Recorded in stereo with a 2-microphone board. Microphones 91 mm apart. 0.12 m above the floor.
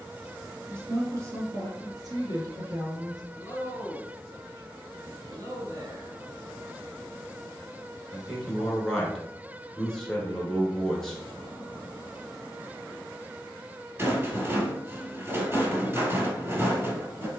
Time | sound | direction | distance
0.7 | a woman speaking | 25° right (ahead or behind) | 1.2 m
3.4 | a man speaking | 35° right (ahead or behind) | 1.4 m
8.1 | a man speaking | 5° left (ahead or behind) | 1.5 m
14.0 | a rattle | 25° right (ahead or behind) | 1.2 m